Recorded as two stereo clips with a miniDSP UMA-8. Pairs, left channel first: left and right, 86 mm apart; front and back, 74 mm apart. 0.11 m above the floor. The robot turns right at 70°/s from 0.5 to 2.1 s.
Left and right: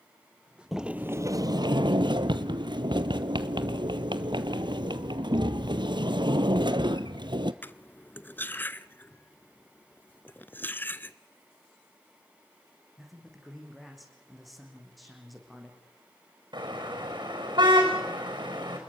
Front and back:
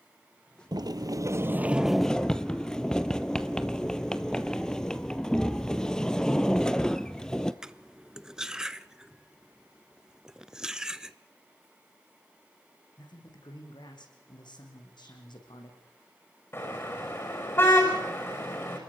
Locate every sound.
0.7 s a sliding door: 175° right, 1.1 m; by 7.5 s 80° right, 1.1 m
7.6 s cutlery clinking: 115° left, 0.7 m
13.0 s a man speaking: straight ahead, 6.5 m
16.5 s a car horn: 60° right, 5.5 m